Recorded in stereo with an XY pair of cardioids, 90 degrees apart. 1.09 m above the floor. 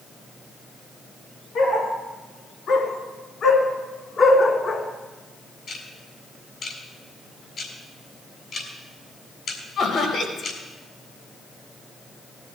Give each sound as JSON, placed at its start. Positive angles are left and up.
{"t": 1.6, "sound": "a dog barking", "azimuth_deg": 65, "distance_m": 4.0}
{"t": 5.7, "sound": "ticking", "azimuth_deg": 50, "distance_m": 4.0}
{"t": 9.8, "sound": "laughter", "azimuth_deg": 70, "distance_m": 4.5}